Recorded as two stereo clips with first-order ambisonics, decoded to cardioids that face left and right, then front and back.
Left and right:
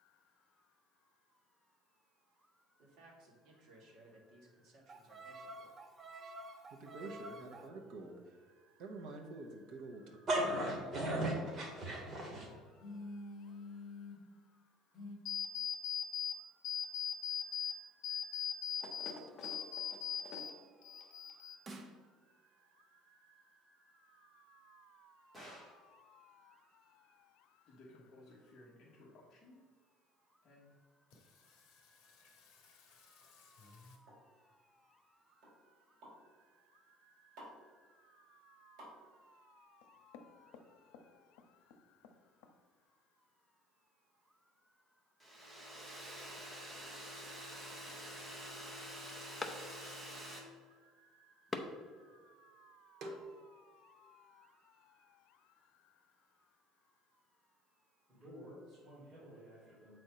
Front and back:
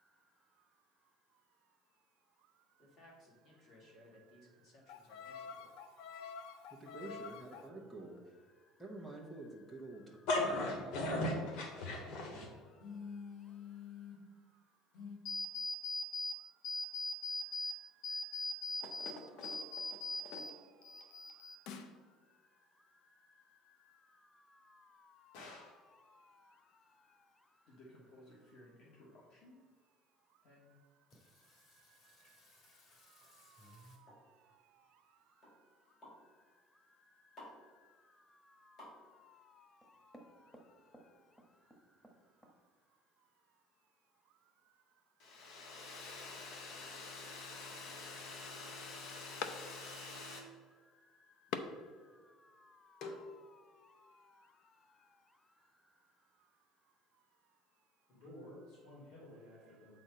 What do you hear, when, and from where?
2.8 s a man speaking: 55° right, 2.5 m; by 5.8 s 20° right, 1.6 m
4.9 s a violin: 20° right, 0.5 m
6.7 s a man speaking: 85° right, 0.9 m
10.3 s a dog barking: 25° right, 1.5 m
12.8 s a phone buzzing: 5° right, 2.5 m
15.2 s an alarm clock: 30° left, 1.0 m
21.7 s a snare drum: 25° right, 0.6 m
25.3 s a gunshot: 5° right, 1.7 m
27.7 s a man speaking: 35° left, 1.3 m
31.1 s singing: 55° left, 1.5 m
34.1 s a pop: 50° right, 3.5 m
39.8 s knocking: 85° left, 0.8 m
45.2 s a hair dryer: 15° right, 1.2 m
49.4 s a clap: 15° left, 0.6 m
53.0 s a snare drum: 45° right, 1.2 m
58.1 s a man speaking: 15° right, 3.5 m